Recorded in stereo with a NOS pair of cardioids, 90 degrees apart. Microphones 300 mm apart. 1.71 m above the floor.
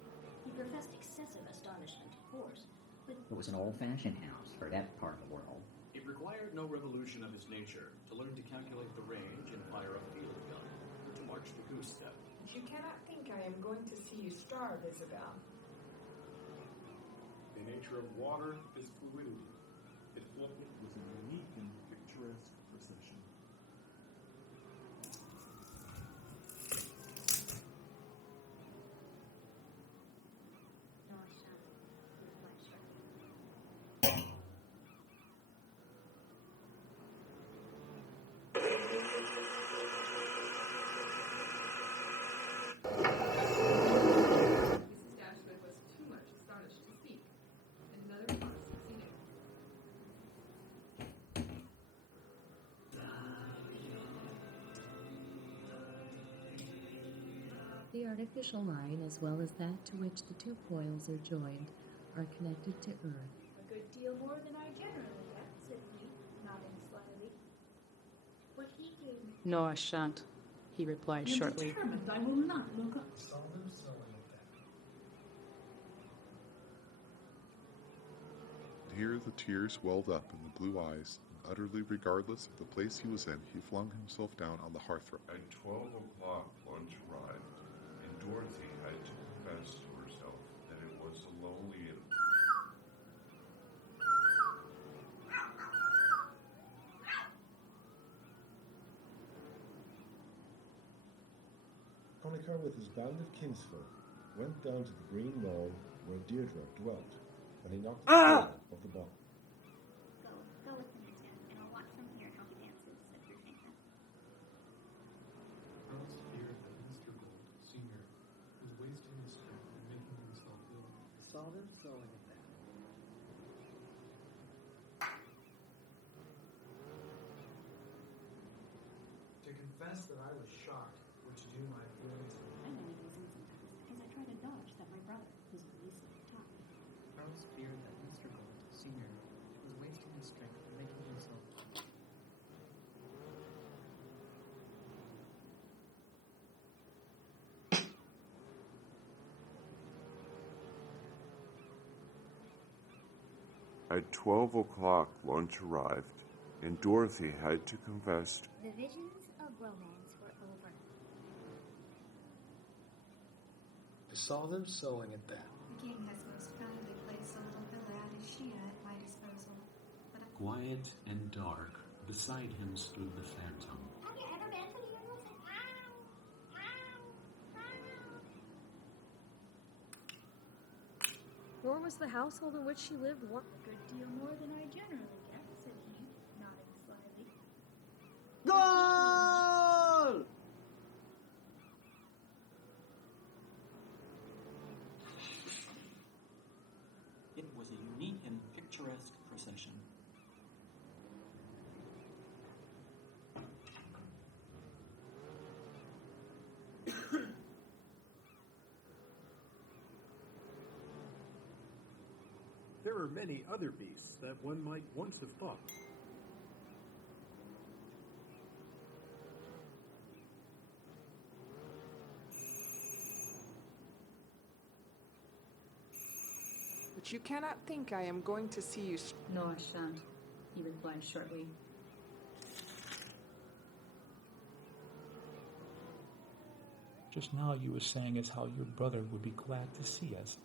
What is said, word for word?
He professed excessive astonishment, of course, but... It was an old-fashioned house for that part of the world. It required no revolution of his nature to learn to calculate the range and fire a field gun, or to march the goose step. You cannot think I am going to see you starve, Isabel. The nature of water is fluidity. It flowed with a unique and picturesque precision. The artificial line, as well as that to which the two coils are joined, are connected to Earth. A good deal more than I generally get, said he, nodding slyly. What he gave me... No, I shan't, he replied I'm shortly. I'm determined I will not look up. Solomon, Solomon. Here the tears welled up in the blue eyes, and utterly regardless of the place he was in, he flung himself down on the hearthrug. At twelve o'clock lunch arrived. Dorothy had to confess to herself that it was a lonely and Honecker with his band of kinsfolk went down to the green knoll where Deirdre dwelt, and he knocked the ah! door of the bottom. Go, go with him, Tim, and I'll watch from here how he dances, said Virginia. Frost feared that Mister Gold, Senior, was wasting his strength and making himself ill. Saw them throwing at that. To confess that I was shocked, or to do my brilliance. I know he was in sometimes, because I tried to dodge that my brother, who's released at the top. Frost feared that Mister Gold, Senior, was wasting his strength and making himself ill. At twelve o'clock, lunch arrived, and Dorothy had to confess. The visions of romance were over. I saw them sewing at that. The king has most kindly placed a little villa out of Shia at my disposal. But a quiet and dark, beside him stood the phantom. Have you ever been to the universe? Ow! Ow! Ow! Nor was the household in which she lived one a good deal more than I generally get, said he, nodding slyly. Goal! It was a unique and picturesque procession. There are many other beasts that one might once have thought. But you cannot think I am going to see you... No, I shan't, he replied shortly. Just now you were saying as how your brother would be glad to see us.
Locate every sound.
0.5 s a woman speaking: 65° left, 5.5 m
3.3 s a man speaking: 30° left, 1.3 m
5.9 s a man speaking: 70° left, 4 m
12.4 s a woman speaking: 60° left, 7.5 m
17.6 s a man speaking: 55° left, 5 m
20.6 s a man speaking: 60° left, 2 m
25.0 s tearing paper: 65° left, 8 m
31.0 s a woman speaking: 65° left, 6 m
34.0 s a clunk: 35° left, 0.9 m
38.5 s a blender: 10° left, 2.5 m
42.8 s a sliding door: 10° left, 2.5 m
44.9 s a woman speaking: 55° left, 7 m
48.3 s a cupboard door: 30° left, 0.6 m
52.9 s singing: 65° left, 7 m
57.9 s a woman speaking: 30° right, 1.6 m
63.5 s a woman speaking: 65° left, 5 m
69.4 s a woman speaking: straight ahead, 0.9 m
71.2 s a woman speaking: 60° left, 4.5 m
73.1 s a man speaking: 65° left, 8 m
78.9 s a man speaking: 40° left, 0.5 m
85.3 s a man speaking: 50° left, 5 m
92.1 s a bird: 15° right, 2.5 m
95.3 s an explosion: 50° left, 1.7 m
102.2 s a man speaking: 25° right, 2.5 m
108.1 s a scream: 10° left, 1.1 m
110.2 s a woman speaking: 35° left, 3 m
115.9 s a man speaking: 60° left, 6 m
121.1 s a man speaking: 40° left, 3 m
125.0 s a clap: 55° left, 4.5 m
129.4 s a man speaking: 65° left, 5 m
132.6 s a woman speaking: 25° left, 3 m
137.2 s a man speaking: 45° left, 3 m
141.5 s a microwave: 15° left, 1.0 m
147.7 s a snare drum: 25° right, 1.3 m
153.9 s a man speaking: 10° right, 0.5 m
158.6 s a woman speaking: 30° right, 1.1 m
164.1 s a man speaking: 15° left, 2 m
165.7 s a woman speaking: 50° left, 5 m
170.3 s a man speaking: 20° left, 3 m
174.0 s a woman speaking: 55° left, 6.5 m
175.4 s a cat meowing: 50° left, 5 m
179.9 s crushing: 5° left, 2.5 m
181.6 s a woman speaking: 55° left, 0.6 m
183.5 s a woman speaking: 45° left, 3.5 m
188.4 s a shout: 45° left, 0.5 m
195.0 s a sneeze: 65° left, 5.5 m
197.4 s a man speaking: 20° left, 3 m
201.3 s a drawer: 60° left, 6.5 m
203.3 s a drawer: 70° left, 4 m
206.9 s a cough: 50° left, 4 m
212.8 s a man speaking: 5° left, 1.6 m
215.7 s a clink: 45° left, 3 m
222.3 s a doorbell: 60° left, 7 m
227.0 s a woman speaking: straight ahead, 0.8 m
229.3 s a woman speaking: 55° left, 2.5 m
232.3 s crumpling: 45° left, 3 m
237.1 s a man speaking: 20° right, 1.1 m